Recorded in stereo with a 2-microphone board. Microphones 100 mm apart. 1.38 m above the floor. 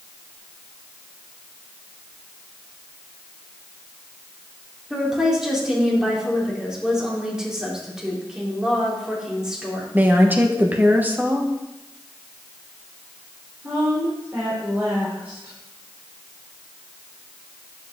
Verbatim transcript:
To replace Justinian by Philippicus was only to substitute King Log for King Storm. May I take the parasol? Home at last.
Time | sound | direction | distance
4.9 | a woman speaking | 5° right (ahead or behind) | 3 m
9.9 | a woman speaking | 20° right (ahead or behind) | 1.4 m
13.6 | a woman speaking | 20° right (ahead or behind) | 4 m